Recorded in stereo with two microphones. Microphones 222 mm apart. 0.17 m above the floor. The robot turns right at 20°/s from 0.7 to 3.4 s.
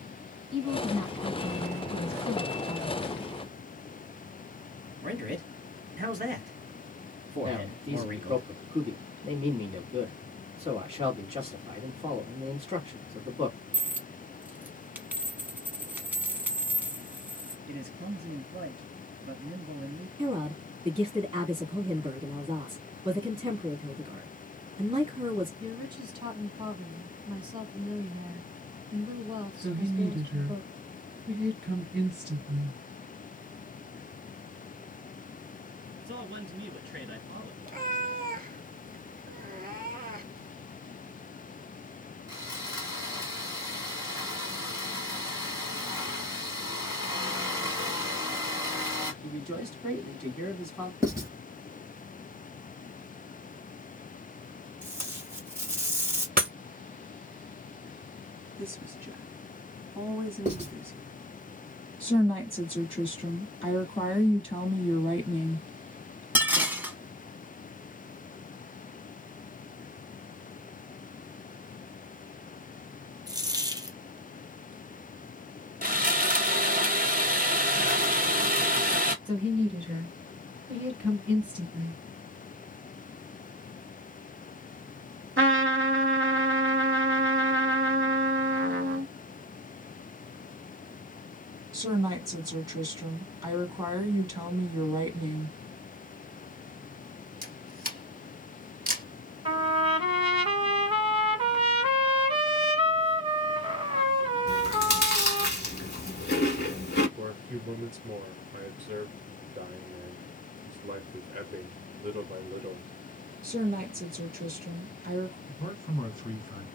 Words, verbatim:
Evil did not come from there, it was full of joy. Render it? How's that? Forehead, more wrinkled. They mean me no good, so I shall be justified in following the instructions of the book. It is clumsy in flight, but nimble in leap. Herod, the gifted abbess of Hohenberg in Alsace, was a contemporary of Hildegard, and like her was... Your riches taught me poverty, myself a millionaire, and little wealth. So he needed her, but he had come instantly. It's all one to me what trade I followed. He rejoiced greatly to hear of his father. This was Jack, always an enthusiast. Sir Knight, said Sir Tristram, I require you tell me your right name. So he needed her. He had come instantly. Sir Knight, said Sir Tristram, I require you tell me your right name. For a few moments more, I observed the dying man, whose life was ebbing, little by little. Sir Knight, said Sir Tristram, I require... Apart from our three friends,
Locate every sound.
0.5 s a woman speaking: centre (ahead or behind), 1.5 m; by 3.1 s 20° left (ahead or behind), 1.5 m
5.0 s a man speaking: 35° right (ahead or behind), 2.0 m
7.4 s a man speaking: 30° right (ahead or behind), 1.5 m
13.7 s a dropped coin: 10° right (ahead or behind), 0.7 m
17.7 s a man speaking: 45° right (ahead or behind), 2 m
20.2 s a woman speaking: 25° right (ahead or behind), 1.3 m
25.6 s a woman speaking: 20° right (ahead or behind), 1.1 m
29.6 s a woman speaking: 55° right (ahead or behind), 1.7 m
36.0 s a man speaking: 50° right (ahead or behind), 1.9 m
37.6 s a cat meowing: 40° right (ahead or behind), 0.5 m
42.3 s sawing: 15° right (ahead or behind), 1.2 m
49.2 s a man speaking: 5° left (ahead or behind), 1.1 m
51.0 s writing: 15° right (ahead or behind), 1.0 m
54.8 s tape being pulled: 10° right (ahead or behind), 1.4 m
56.4 s breaking glass: 40° right (ahead or behind), 1.1 m
58.6 s a woman speaking: 10° right (ahead or behind), 1.5 m
60.5 s writing: 30° right (ahead or behind), 1.3 m
62.0 s a woman speaking: 25° left (ahead or behind), 1.3 m
66.3 s dishes clattering: 10° right (ahead or behind), 0.7 m
73.3 s a dropped coin: 20° right (ahead or behind), 0.5 m
75.8 s sawing: 40° right (ahead or behind), 0.7 m
79.2 s a woman speaking: 5° right (ahead or behind), 1.7 m
85.4 s a trumpet: 60° right (ahead or behind), 0.8 m
91.7 s a woman speaking: 15° right (ahead or behind), 1.4 m
97.4 s a camera shutter: 45° right (ahead or behind), 0.9 m
99.5 s a trumpet: 25° right (ahead or behind), 1.2 m
104.5 s chewing: 45° left (ahead or behind), 0.7 m
107.2 s a man speaking: 35° right (ahead or behind), 1.4 m
113.4 s a woman speaking: 40° right (ahead or behind), 1.3 m
115.5 s a man speaking: 20° left (ahead or behind), 1.7 m